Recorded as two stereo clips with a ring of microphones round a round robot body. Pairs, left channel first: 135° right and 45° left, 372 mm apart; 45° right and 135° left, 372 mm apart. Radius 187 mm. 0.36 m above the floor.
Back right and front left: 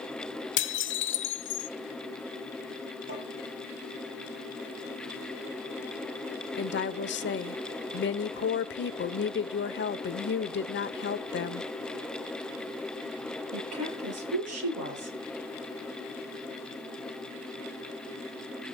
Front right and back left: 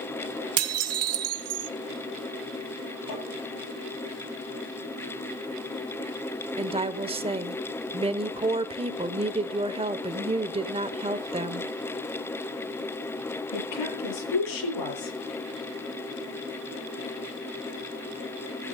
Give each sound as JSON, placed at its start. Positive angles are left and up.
{"t": 0.6, "sound": "dishes clattering", "azimuth_deg": 175, "distance_m": 1.0}
{"t": 3.1, "sound": "tapping", "azimuth_deg": -15, "distance_m": 7.0}
{"t": 6.6, "sound": "a woman speaking", "azimuth_deg": -165, "distance_m": 1.1}
{"t": 13.5, "sound": "a woman speaking", "azimuth_deg": -5, "distance_m": 8.0}